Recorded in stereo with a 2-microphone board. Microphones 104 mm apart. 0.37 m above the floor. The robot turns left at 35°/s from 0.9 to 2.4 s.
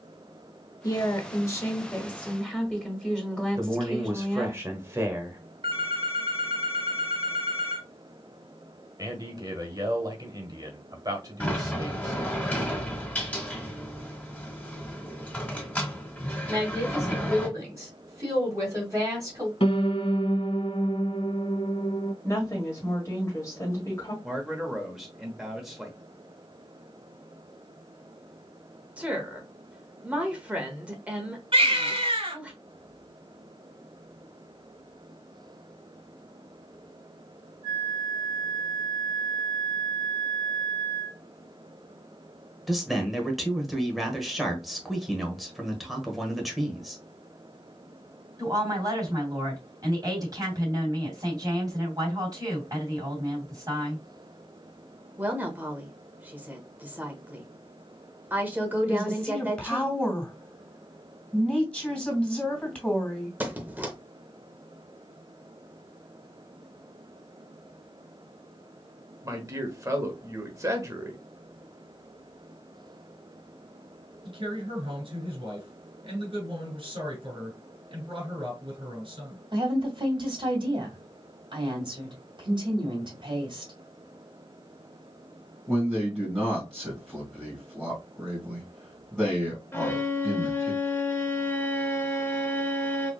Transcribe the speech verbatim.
You're shamefaced and happy confusion The glanced morning was occasionally up. fresh and fair. Andy gave a yell like an Indian, about to do a salute. Magnificent buildings, filled with a vast Nothing is more dangerous than to be caught. Margaret arose and bowed slightly. Sir, my friend M. Just then there were two or three rather sharp, squeaky notes from the top of one of the trees. To all my letters, my lord, and the aide-de-camp had known me at Saint James and at Whitehall, too, added the old man with a sigh. Well now, Polly, she said decidedly, I shall go down and get that power. Nature's observatory. My dear fellow, you exaggerate. He carried her home to his wife, and the good woman was sorry for her, and brought her up with her own son. I haven't the faintest idea, I answered, continuing to paste. When they do not, said Flippity Flop gravely, they are in the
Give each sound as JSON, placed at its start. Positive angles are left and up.
{"t": 0.8, "sound": "a woman speaking", "azimuth_deg": 60, "distance_m": 1.4}
{"t": 3.5, "sound": "a man speaking", "side_deg": -25, "distance_m": 1.1}
{"t": 5.6, "sound": "a phone ringing", "side_deg": -60, "distance_m": 2.0}
{"t": 9.0, "sound": "a man speaking", "side_deg": -40, "distance_m": 1.2}
{"t": 11.4, "sound": "a sliding door", "side_deg": 15, "distance_m": 1.4}
{"t": 16.5, "sound": "a woman speaking", "side_deg": -25, "distance_m": 2.5}
{"t": 19.6, "sound": "a piano", "side_deg": 65, "distance_m": 0.8}
{"t": 22.2, "sound": "a woman speaking", "side_deg": 30, "distance_m": 1.6}
{"t": 24.2, "sound": "a man speaking", "side_deg": -5, "distance_m": 1.0}
{"t": 29.0, "sound": "a woman speaking", "side_deg": -10, "distance_m": 1.2}
{"t": 31.5, "sound": "a baby crying", "side_deg": -60, "distance_m": 2.5}
{"t": 37.6, "sound": "a flute", "side_deg": -55, "distance_m": 2.5}
{"t": 42.7, "sound": "a man speaking", "side_deg": 0, "distance_m": 1.3}
{"t": 48.4, "sound": "a woman speaking", "side_deg": -35, "distance_m": 2.5}
{"t": 55.2, "sound": "a woman speaking", "side_deg": -15, "distance_m": 1.0}
{"t": 58.9, "sound": "a woman speaking", "side_deg": 15, "distance_m": 2.0}
{"t": 63.4, "sound": "a squeak", "side_deg": -15, "distance_m": 0.7}
{"t": 69.2, "sound": "a man speaking", "side_deg": -30, "distance_m": 1.1}
{"t": 74.2, "sound": "a man speaking", "side_deg": -55, "distance_m": 3.0}
{"t": 79.5, "sound": "a woman speaking", "side_deg": -50, "distance_m": 2.5}
{"t": 85.7, "sound": "a man speaking", "side_deg": -5, "distance_m": 2.5}
{"t": 89.7, "sound": "a violin", "side_deg": 25, "distance_m": 0.7}